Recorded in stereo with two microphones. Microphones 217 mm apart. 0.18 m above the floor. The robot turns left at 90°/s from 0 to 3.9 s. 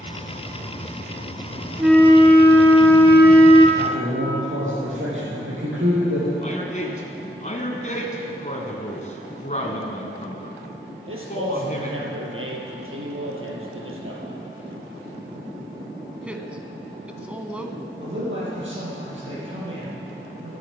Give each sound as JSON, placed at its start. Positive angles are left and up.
{"t": 1.8, "sound": "a flute", "azimuth_deg": -175, "distance_m": 1.7}
{"t": 3.8, "sound": "a man speaking", "side_deg": -75, "distance_m": 6.0}
{"t": 6.4, "sound": "a man speaking", "side_deg": 35, "distance_m": 1.9}
{"t": 11.1, "sound": "a man speaking", "side_deg": -70, "distance_m": 4.0}
{"t": 16.2, "sound": "a woman speaking", "side_deg": -5, "distance_m": 1.2}
{"t": 18.0, "sound": "a man speaking", "side_deg": -60, "distance_m": 5.5}